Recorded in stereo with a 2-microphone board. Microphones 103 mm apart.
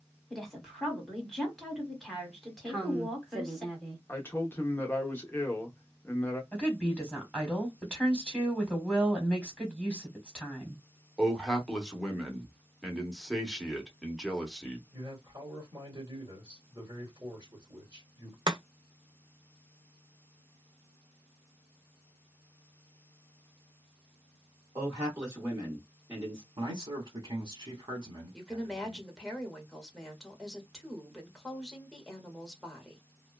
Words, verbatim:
Vanessa probably jumped out of the carriage to take Come, a walk herself. I told him that I was ill and that I... A good beat is not idle, but turns to with a will and makes good use of its time. O hapless women, and insatiate in jealousy. You have power of mind to do this, the very force with which you... O hapless women, and in... When I served the king's chief herdsman... You can imagine the periwinkle's mantle as a tube enclosing the animal's body.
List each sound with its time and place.
0.3 s a woman speaking: centre (ahead or behind), 1.5 m
2.6 s a woman speaking: centre (ahead or behind), 1.4 m
4.1 s a man speaking: 20° left (ahead or behind), 0.7 m
6.5 s a woman speaking: centre (ahead or behind), 1.2 m
11.2 s a man speaking: 5° left (ahead or behind), 0.8 m
14.9 s a man speaking: 30° right (ahead or behind), 1.6 m
18.5 s chopping: 50° right (ahead or behind), 0.7 m
24.8 s a man speaking: 20° right (ahead or behind), 1.2 m
26.6 s a man speaking: 45° right (ahead or behind), 1.0 m
28.3 s a woman speaking: centre (ahead or behind), 1.2 m